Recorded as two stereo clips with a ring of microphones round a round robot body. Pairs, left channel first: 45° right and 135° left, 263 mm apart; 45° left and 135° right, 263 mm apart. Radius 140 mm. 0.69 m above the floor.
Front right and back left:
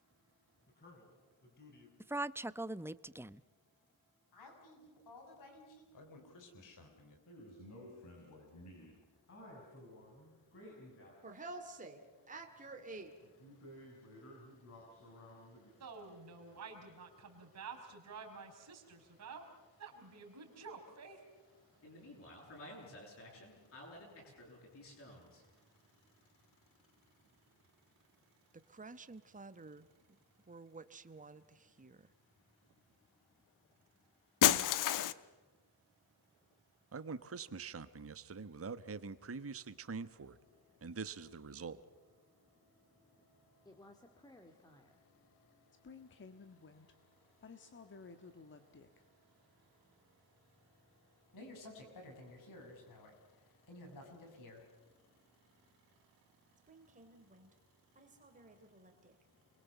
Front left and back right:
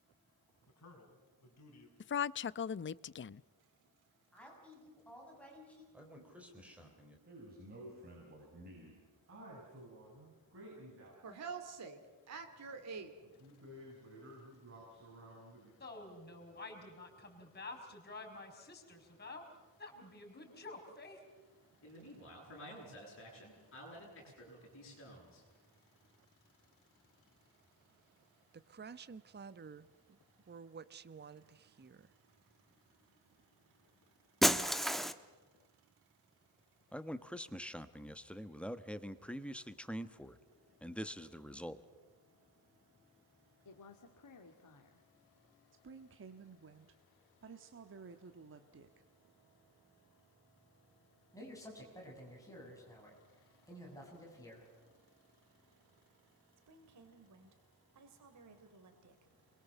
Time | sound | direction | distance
0.7 | a man speaking | 10° left | 5.5 m
2.0 | a woman speaking | 55° left | 0.5 m
4.3 | a woman speaking | 40° right | 6.5 m
5.9 | a man speaking | 50° right | 4 m
7.3 | a man speaking | 75° right | 5.5 m
9.3 | a man speaking | 90° right | 7.5 m
11.2 | a woman speaking | 165° right | 2 m
13.2 | a man speaking | 85° right | 7 m
15.8 | a woman speaking | 100° left | 4.5 m
21.8 | a man speaking | straight ahead | 9.5 m
28.5 | a woman speaking | 175° right | 1.0 m
34.4 | breaking glass | 45° right | 0.9 m
36.9 | a man speaking | 130° left | 1.1 m
43.6 | a woman speaking | 30° left | 1.9 m
45.7 | a woman speaking | 90° right | 1.2 m
51.3 | a man speaking | 35° right | 6.5 m
56.6 | a woman speaking | 160° right | 3 m